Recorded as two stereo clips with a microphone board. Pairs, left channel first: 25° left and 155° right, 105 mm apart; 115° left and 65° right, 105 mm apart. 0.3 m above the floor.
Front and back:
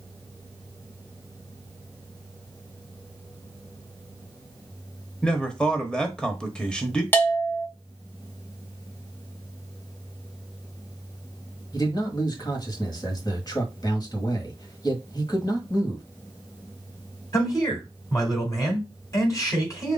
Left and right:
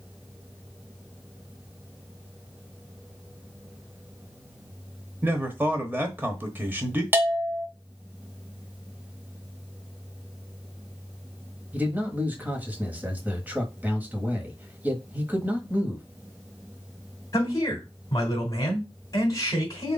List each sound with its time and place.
5.2 s a man speaking: 45° right, 0.9 m
7.1 s a bell: 25° right, 0.8 m
11.7 s a man speaking: straight ahead, 1.2 m
17.3 s a man speaking: 65° left, 2.5 m